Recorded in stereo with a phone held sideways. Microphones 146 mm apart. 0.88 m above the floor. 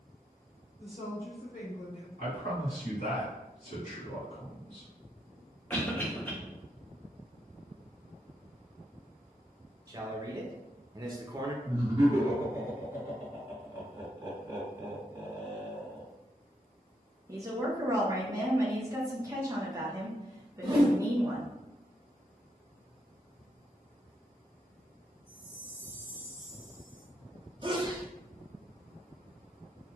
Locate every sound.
0.8 s a woman speaking: 75° left (ahead or behind), 1.9 m; by 2.1 s 35° left (ahead or behind), 0.9 m
2.2 s a man speaking: 65° left (ahead or behind), 1.9 m
5.7 s a cough: 10° left (ahead or behind), 1.1 m
9.9 s a man speaking: 25° right (ahead or behind), 0.8 m
11.6 s laughter: 25° right (ahead or behind), 1.8 m
17.3 s a woman speaking: 20° right (ahead or behind), 0.8 m
20.6 s a whoosh: 30° right (ahead or behind), 1.4 m
25.3 s a chime: 75° left (ahead or behind), 1.6 m
27.6 s a sneeze: 30° right (ahead or behind), 0.6 m